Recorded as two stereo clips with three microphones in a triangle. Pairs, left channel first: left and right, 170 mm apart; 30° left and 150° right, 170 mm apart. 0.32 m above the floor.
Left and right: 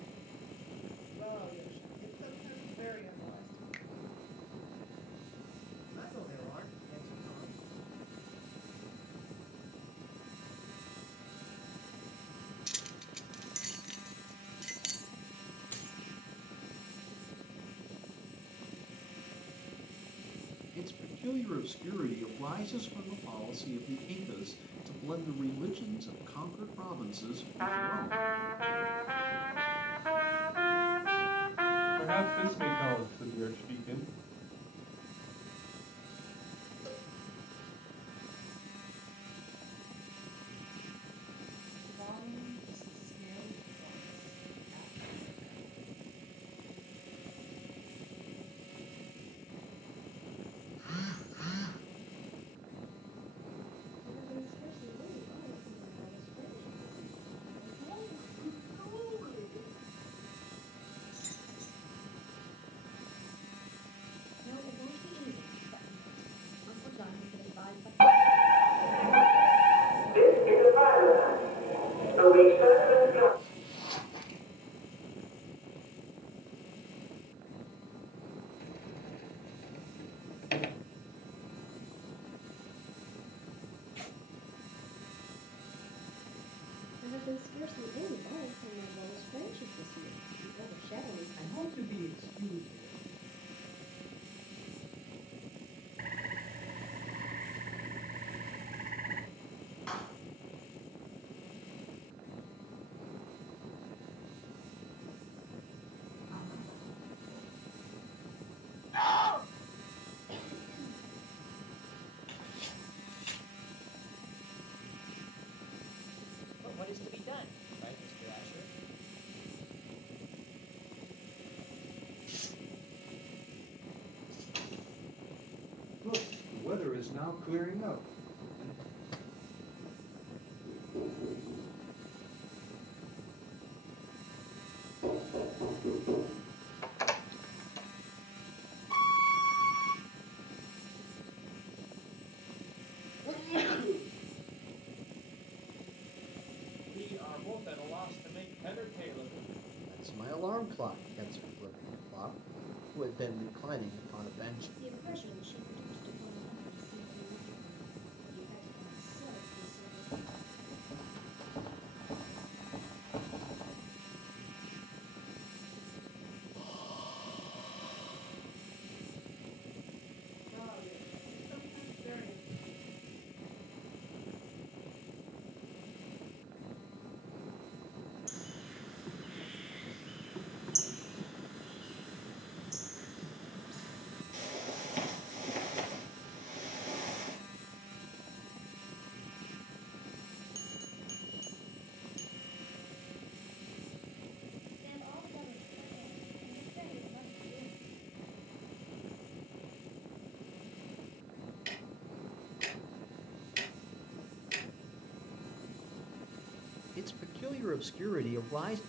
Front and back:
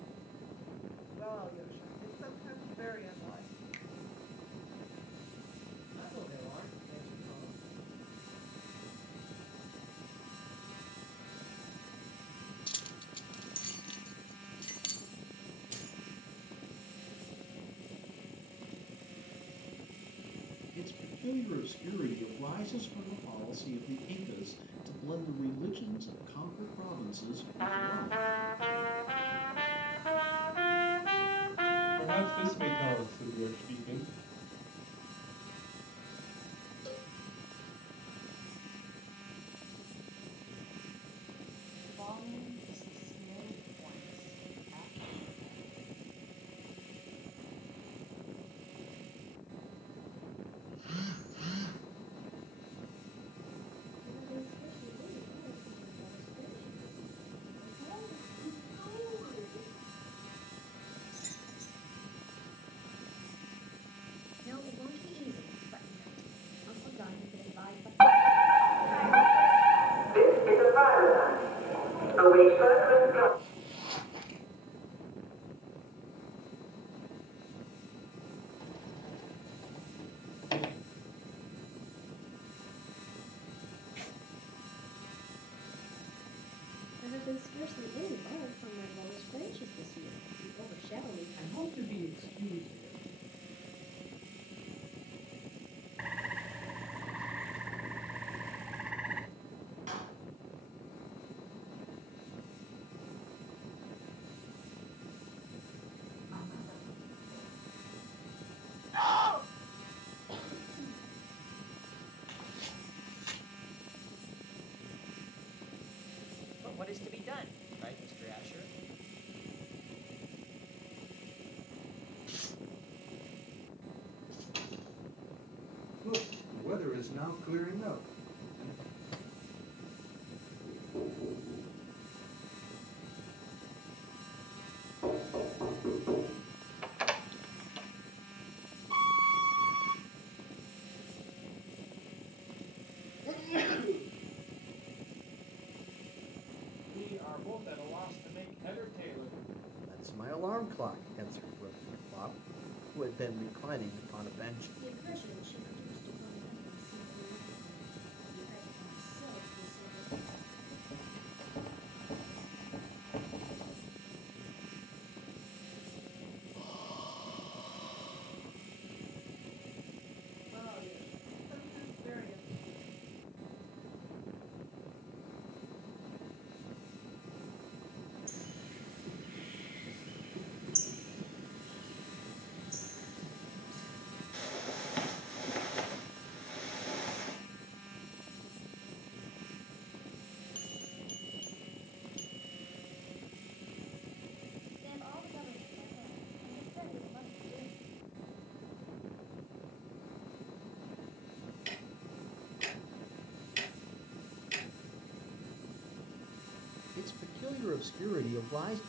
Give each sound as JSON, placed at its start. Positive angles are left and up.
{"t": 1.2, "sound": "a woman speaking", "azimuth_deg": 105, "distance_m": 2.5}
{"t": 3.7, "sound": "a finger snap", "azimuth_deg": 5, "distance_m": 0.9}
{"t": 6.0, "sound": "a man speaking", "azimuth_deg": 160, "distance_m": 3.5}
{"t": 12.7, "sound": "keys jangling", "azimuth_deg": -5, "distance_m": 0.7}
{"t": 15.7, "sound": "a dropped coin", "azimuth_deg": 170, "distance_m": 1.8}
{"t": 20.8, "sound": "a man speaking", "azimuth_deg": -5, "distance_m": 2.0}
{"t": 27.6, "sound": "a trumpet", "azimuth_deg": -15, "distance_m": 1.7}
{"t": 32.0, "sound": "a man speaking", "azimuth_deg": 15, "distance_m": 2.0}
{"t": 36.9, "sound": "a cowbell", "azimuth_deg": -20, "distance_m": 1.4}
{"t": 41.7, "sound": "a woman speaking", "azimuth_deg": -90, "distance_m": 2.5}
{"t": 45.0, "sound": "a gunshot", "azimuth_deg": -100, "distance_m": 4.5}
{"t": 50.7, "sound": "a phone buzzing", "azimuth_deg": 165, "distance_m": 3.0}
{"t": 54.0, "sound": "a woman speaking", "azimuth_deg": -160, "distance_m": 3.0}
{"t": 57.8, "sound": "a woman speaking", "azimuth_deg": -175, "distance_m": 8.0}
{"t": 61.1, "sound": "keys jangling", "azimuth_deg": 140, "distance_m": 7.0}
{"t": 64.4, "sound": "a woman speaking", "azimuth_deg": 115, "distance_m": 1.9}
{"t": 66.7, "sound": "a woman speaking", "azimuth_deg": 145, "distance_m": 1.9}
{"t": 68.0, "sound": "a fire alarm", "azimuth_deg": -65, "distance_m": 3.5}
{"t": 73.4, "sound": "a zipper", "azimuth_deg": 150, "distance_m": 1.8}
{"t": 78.6, "sound": "a sliding door", "azimuth_deg": 95, "distance_m": 0.8}
{"t": 83.9, "sound": "tearing paper", "azimuth_deg": -150, "distance_m": 4.5}
{"t": 87.0, "sound": "a woman speaking", "azimuth_deg": -55, "distance_m": 4.0}
{"t": 91.4, "sound": "a man speaking", "azimuth_deg": 165, "distance_m": 7.0}
{"t": 96.0, "sound": "a bird", "azimuth_deg": -65, "distance_m": 0.6}
{"t": 99.9, "sound": "a clap", "azimuth_deg": 175, "distance_m": 2.5}
{"t": 106.3, "sound": "a running tap", "azimuth_deg": 165, "distance_m": 7.0}
{"t": 108.9, "sound": "a scream", "azimuth_deg": 150, "distance_m": 1.9}
{"t": 110.3, "sound": "a cough", "azimuth_deg": -95, "distance_m": 1.3}
{"t": 112.3, "sound": "a camera shutter", "azimuth_deg": 145, "distance_m": 7.0}
{"t": 116.6, "sound": "a man speaking", "azimuth_deg": 125, "distance_m": 1.3}
{"t": 122.3, "sound": "tearing paper", "azimuth_deg": -65, "distance_m": 4.0}
{"t": 124.5, "sound": "a pop", "azimuth_deg": -115, "distance_m": 1.3}
{"t": 126.0, "sound": "a man speaking", "azimuth_deg": -170, "distance_m": 7.0}
{"t": 128.8, "sound": "a drawer", "azimuth_deg": 55, "distance_m": 0.8}
{"t": 130.7, "sound": "knocking", "azimuth_deg": -75, "distance_m": 2.5}
{"t": 136.8, "sound": "a door slam", "azimuth_deg": 135, "distance_m": 0.7}
{"t": 138.9, "sound": "a violin", "azimuth_deg": 155, "distance_m": 0.8}
{"t": 143.2, "sound": "a sneeze", "azimuth_deg": 50, "distance_m": 1.6}
{"t": 146.9, "sound": "a man speaking", "azimuth_deg": -175, "distance_m": 8.5}
{"t": 149.9, "sound": "a man speaking", "azimuth_deg": -95, "distance_m": 0.9}
{"t": 154.8, "sound": "a woman speaking", "azimuth_deg": -135, "distance_m": 3.5}
{"t": 160.1, "sound": "a rattle", "azimuth_deg": 35, "distance_m": 1.5}
{"t": 166.5, "sound": "breathing", "azimuth_deg": 70, "distance_m": 1.8}
{"t": 170.5, "sound": "a woman speaking", "azimuth_deg": 160, "distance_m": 6.5}
{"t": 172.5, "sound": "a whoosh", "azimuth_deg": -85, "distance_m": 1.8}
{"t": 178.3, "sound": "a bird", "azimuth_deg": -175, "distance_m": 0.7}
{"t": 184.3, "sound": "a whoosh", "azimuth_deg": -55, "distance_m": 3.0}
{"t": 190.6, "sound": "a bell", "azimuth_deg": 155, "distance_m": 1.9}
{"t": 194.8, "sound": "a woman speaking", "azimuth_deg": -90, "distance_m": 2.0}
{"t": 201.7, "sound": "ticking", "azimuth_deg": -115, "distance_m": 2.0}
{"t": 207.0, "sound": "a man speaking", "azimuth_deg": 180, "distance_m": 0.9}